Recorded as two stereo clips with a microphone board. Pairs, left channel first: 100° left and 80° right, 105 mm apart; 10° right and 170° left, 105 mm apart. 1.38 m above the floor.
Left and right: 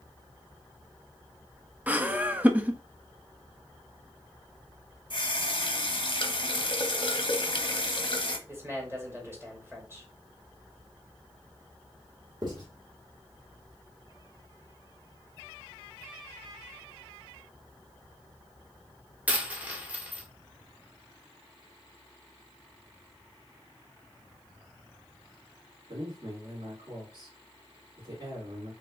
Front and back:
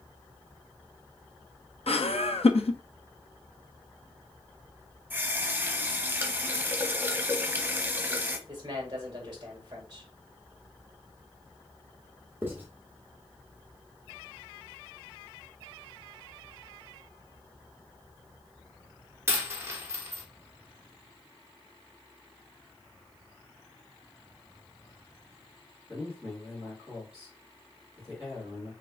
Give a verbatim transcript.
This man doesn't understand French. Beneath me lay my corpse, with the air in the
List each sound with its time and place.
1.9 s laughter: 5° right, 0.7 m
5.1 s a running tap: 105° left, 0.7 m
8.5 s a man speaking: 145° right, 2.5 m
12.4 s writing: 125° right, 1.7 m
19.3 s a dropped coin: 145° right, 1.1 m
25.9 s a man speaking: 115° right, 3 m